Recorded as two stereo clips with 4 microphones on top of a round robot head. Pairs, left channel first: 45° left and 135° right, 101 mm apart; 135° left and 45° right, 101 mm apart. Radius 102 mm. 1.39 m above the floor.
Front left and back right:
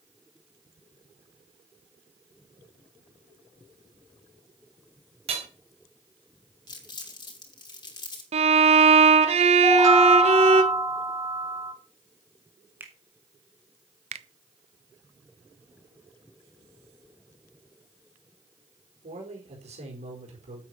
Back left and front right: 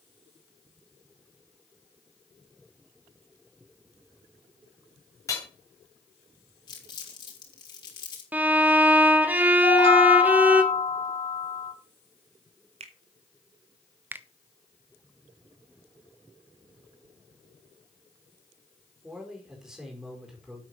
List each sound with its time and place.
5.3 s hammering: 165° right, 2.5 m
6.7 s crumpling: 90° left, 4 m
8.3 s a violin: 120° right, 1.4 m
9.6 s a chime: 170° left, 3.5 m
12.8 s a finger snap: 65° right, 1.9 m
14.1 s a finger snap: 115° right, 0.6 m
19.0 s a man speaking: 130° right, 5 m